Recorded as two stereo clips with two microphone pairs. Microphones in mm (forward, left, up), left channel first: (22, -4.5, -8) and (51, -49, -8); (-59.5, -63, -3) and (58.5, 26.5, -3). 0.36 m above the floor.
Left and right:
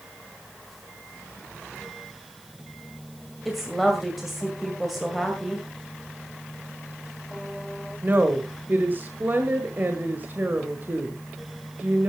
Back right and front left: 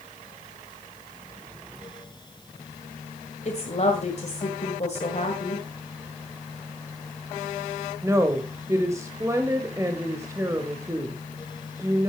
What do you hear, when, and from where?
3.5 s a woman speaking: 145° right, 1.9 m
8.0 s a woman speaking: 25° right, 1.2 m